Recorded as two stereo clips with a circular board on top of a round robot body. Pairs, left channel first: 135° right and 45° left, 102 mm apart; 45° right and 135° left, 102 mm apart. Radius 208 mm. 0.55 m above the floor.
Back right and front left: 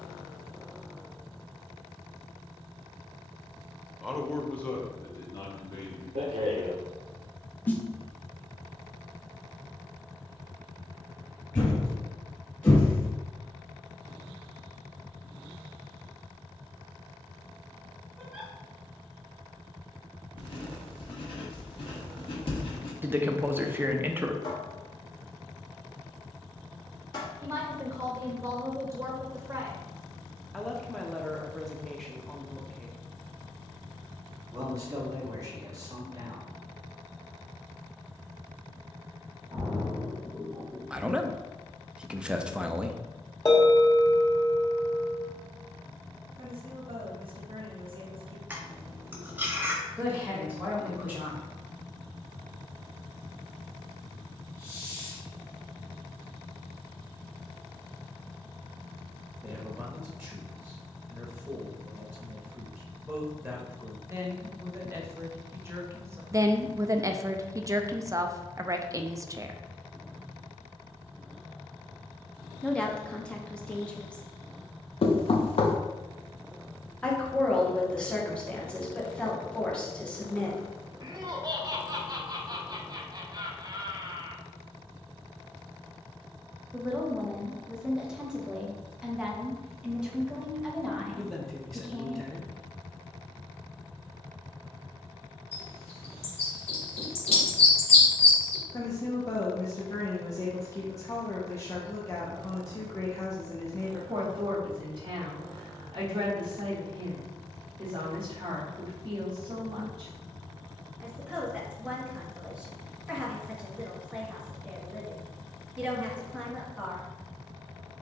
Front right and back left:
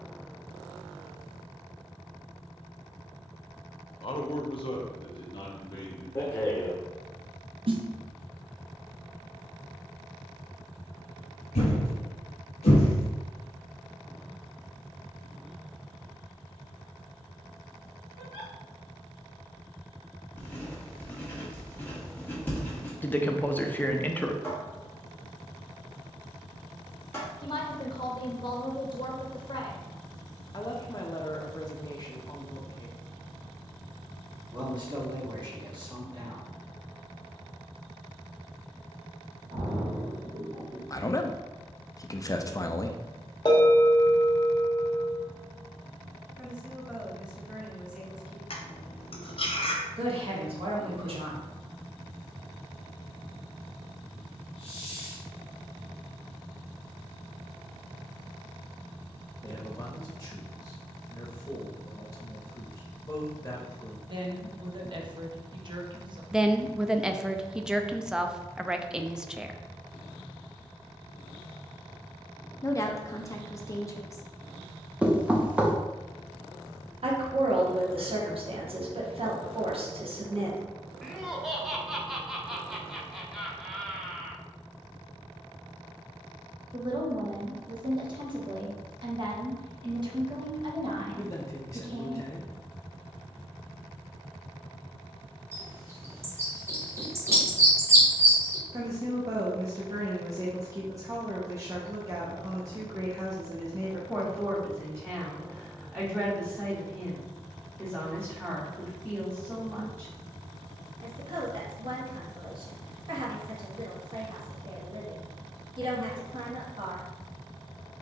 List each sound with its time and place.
4.0 s a man speaking: 40° right, 0.9 m; by 6.0 s 90° right, 1.5 m
6.2 s a rattle: 25° left, 0.6 m
7.7 s a snare drum: 150° left, 0.7 m
11.6 s a thud: 65° right, 1.5 m
18.2 s a giggle: 125° left, 1.6 m
20.4 s writing: 115° right, 1.6 m
23.0 s a man speaking: 5° left, 0.7 m
24.4 s a cupboard door: 105° right, 1.7 m
27.4 s a woman speaking: 15° right, 0.9 m
30.5 s a woman speaking: 50° right, 0.9 m
34.5 s a man speaking: 95° left, 1.6 m
39.5 s a splash: 110° left, 1.9 m
40.9 s a man speaking: 30° right, 0.6 m
43.5 s a bell: 85° right, 1.6 m
46.4 s a woman speaking: 55° left, 1.5 m
48.5 s cutlery clinking: 25° right, 0.9 m
50.0 s a woman speaking: 115° left, 1.8 m
54.6 s a hiss: 75° right, 0.7 m
59.4 s a man speaking: 25° right, 1.3 m
64.1 s a woman speaking: 105° left, 1.0 m
66.3 s a woman speaking: 60° left, 0.6 m
72.6 s a woman speaking: 65° right, 0.8 m
75.0 s knocking: 150° right, 0.7 m
77.0 s a woman speaking: 145° left, 1.4 m
81.0 s laughter: 50° left, 1.0 m
86.7 s a woman speaking: 125° left, 1.2 m
91.2 s a man speaking: 50° right, 0.9 m
95.5 s a bird: 160° right, 0.9 m
98.7 s a woman speaking: straight behind, 1.1 m
104.1 s a woman speaking: 75° left, 1.9 m
111.0 s a woman speaking: 120° left, 1.7 m